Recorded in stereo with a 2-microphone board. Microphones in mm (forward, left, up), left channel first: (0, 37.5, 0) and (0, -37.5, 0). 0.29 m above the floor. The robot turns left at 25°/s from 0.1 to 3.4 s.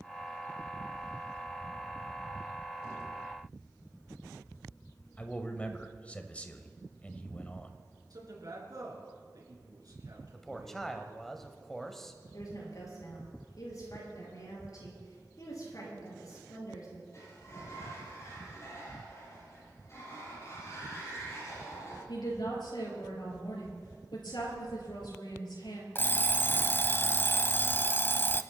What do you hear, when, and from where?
5.2 s a man speaking: 20° left (ahead or behind), 1.2 m
8.1 s a man speaking: 55° right (ahead or behind), 4 m
10.3 s a man speaking: 5° left (ahead or behind), 1.5 m
12.3 s a woman speaking: 55° left (ahead or behind), 7 m
17.1 s a sliding door: 45° left (ahead or behind), 7.5 m
22.1 s a woman speaking: 80° left, 5 m
25.9 s an alarm clock: 30° left (ahead or behind), 0.6 m